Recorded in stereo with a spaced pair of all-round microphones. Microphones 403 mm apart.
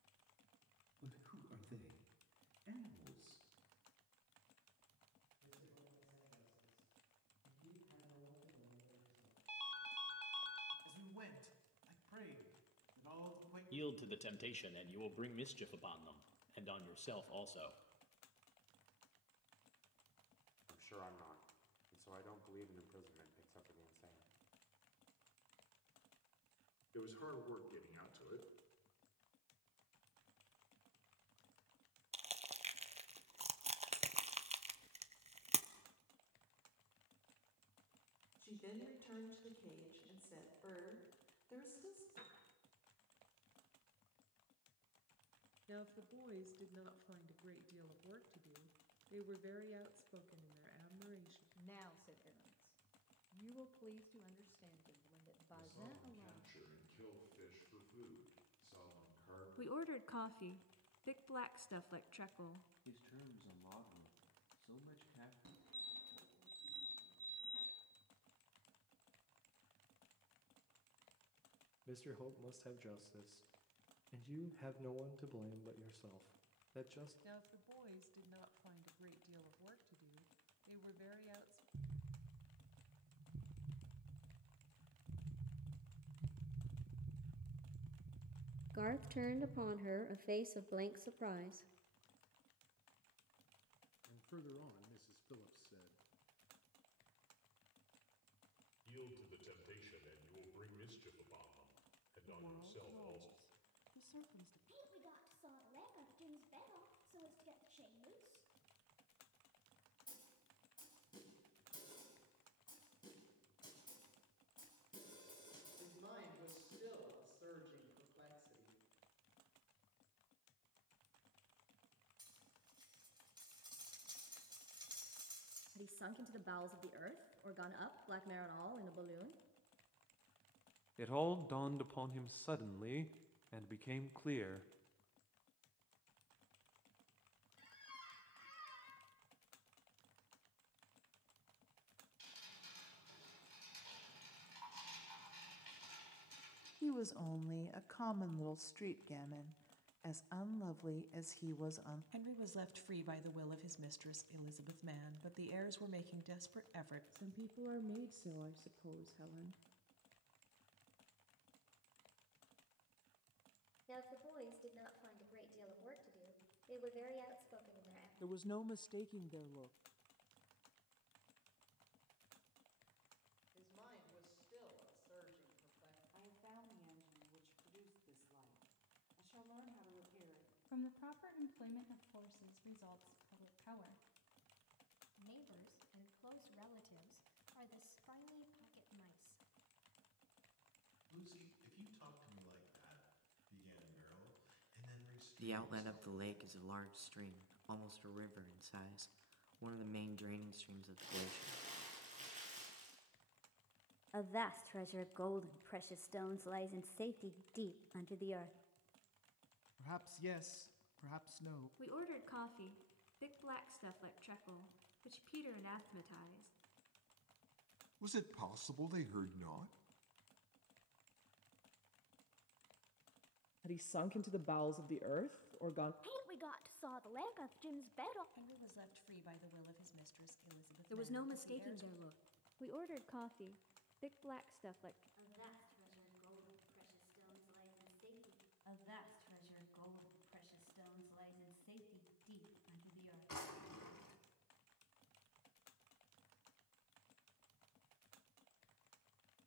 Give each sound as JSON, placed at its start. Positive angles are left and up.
{"t": 1.0, "sound": "a man speaking", "side_deg": -25, "distance_m": 4.5}
{"t": 5.4, "sound": "a man speaking", "side_deg": -55, "distance_m": 9.0}
{"t": 9.5, "sound": "a ringtone", "side_deg": -45, "distance_m": 1.8}
{"t": 10.8, "sound": "a man speaking", "side_deg": -65, "distance_m": 4.0}
{"t": 13.7, "sound": "a man speaking", "side_deg": 15, "distance_m": 1.7}
{"t": 20.7, "sound": "a man speaking", "side_deg": 5, "distance_m": 4.0}
{"t": 26.9, "sound": "a man speaking", "side_deg": 35, "distance_m": 4.5}
{"t": 32.1, "sound": "crushing", "side_deg": -15, "distance_m": 0.7}
{"t": 38.4, "sound": "a woman speaking", "side_deg": 5, "distance_m": 6.5}
{"t": 42.2, "sound": "a piano", "side_deg": 20, "distance_m": 5.0}
{"t": 45.7, "sound": "a woman speaking", "side_deg": -30, "distance_m": 1.9}
{"t": 51.5, "sound": "a woman speaking", "side_deg": 5, "distance_m": 2.5}
{"t": 55.5, "sound": "a man speaking", "side_deg": 25, "distance_m": 5.5}
{"t": 59.6, "sound": "a woman speaking", "side_deg": 40, "distance_m": 1.0}
{"t": 62.9, "sound": "a man speaking", "side_deg": 65, "distance_m": 1.7}
{"t": 65.5, "sound": "a fire alarm", "side_deg": -50, "distance_m": 4.0}
{"t": 71.9, "sound": "a man speaking", "side_deg": 0, "distance_m": 1.9}
{"t": 77.2, "sound": "a woman speaking", "side_deg": -80, "distance_m": 1.5}
{"t": 81.7, "sound": "an explosion", "side_deg": -45, "distance_m": 0.9}
{"t": 88.7, "sound": "a woman speaking", "side_deg": -20, "distance_m": 1.0}
{"t": 94.1, "sound": "a man speaking", "side_deg": 35, "distance_m": 1.1}
{"t": 98.8, "sound": "a man speaking", "side_deg": 15, "distance_m": 6.5}
{"t": 102.3, "sound": "a woman speaking", "side_deg": 55, "distance_m": 1.4}
{"t": 104.7, "sound": "a woman speaking", "side_deg": -15, "distance_m": 3.0}
{"t": 110.1, "sound": "a snare drum", "side_deg": 10, "distance_m": 9.5}
{"t": 115.8, "sound": "a woman speaking", "side_deg": -25, "distance_m": 6.5}
{"t": 122.2, "sound": "cutlery clinking", "side_deg": -10, "distance_m": 6.0}
{"t": 125.8, "sound": "a woman speaking", "side_deg": -30, "distance_m": 1.3}
{"t": 131.0, "sound": "a man speaking", "side_deg": 5, "distance_m": 1.0}
{"t": 137.6, "sound": "a squeak", "side_deg": 45, "distance_m": 3.0}
{"t": 142.2, "sound": "dripping", "side_deg": -80, "distance_m": 7.0}
{"t": 146.8, "sound": "a woman speaking", "side_deg": 5, "distance_m": 1.1}
{"t": 152.1, "sound": "a woman speaking", "side_deg": -60, "distance_m": 1.1}
{"t": 157.1, "sound": "a woman speaking", "side_deg": -25, "distance_m": 1.0}
{"t": 163.9, "sound": "a woman speaking", "side_deg": 0, "distance_m": 6.0}
{"t": 168.2, "sound": "a woman speaking", "side_deg": 10, "distance_m": 0.5}
{"t": 173.5, "sound": "a woman speaking", "side_deg": 0, "distance_m": 7.5}
{"t": 176.1, "sound": "a woman speaking", "side_deg": -15, "distance_m": 4.0}
{"t": 180.7, "sound": "a woman speaking", "side_deg": 80, "distance_m": 1.1}
{"t": 185.2, "sound": "a woman speaking", "side_deg": 55, "distance_m": 2.0}
{"t": 191.1, "sound": "a man speaking", "side_deg": -65, "distance_m": 7.5}
{"t": 195.4, "sound": "a man speaking", "side_deg": -40, "distance_m": 1.2}
{"t": 201.0, "sound": "crumpling", "side_deg": -15, "distance_m": 8.0}
{"t": 204.1, "sound": "a woman speaking", "side_deg": 5, "distance_m": 1.0}
{"t": 209.8, "sound": "a man speaking", "side_deg": 60, "distance_m": 0.6}
{"t": 211.8, "sound": "a woman speaking", "side_deg": 40, "distance_m": 1.7}
{"t": 218.0, "sound": "a man speaking", "side_deg": -60, "distance_m": 0.9}
{"t": 223.6, "sound": "a woman speaking", "side_deg": 20, "distance_m": 0.5}
{"t": 226.0, "sound": "a woman speaking", "side_deg": 5, "distance_m": 0.7}
{"t": 228.3, "sound": "a woman speaking", "side_deg": 65, "distance_m": 1.5}
{"t": 230.9, "sound": "a woman speaking", "side_deg": 35, "distance_m": 1.1}
{"t": 232.6, "sound": "a woman speaking", "side_deg": 0, "distance_m": 0.5}
{"t": 235.2, "sound": "a woman speaking", "side_deg": -40, "distance_m": 6.5}
{"t": 238.7, "sound": "a woman speaking", "side_deg": 55, "distance_m": 3.5}
{"t": 243.3, "sound": "a drawer", "side_deg": 50, "distance_m": 1.9}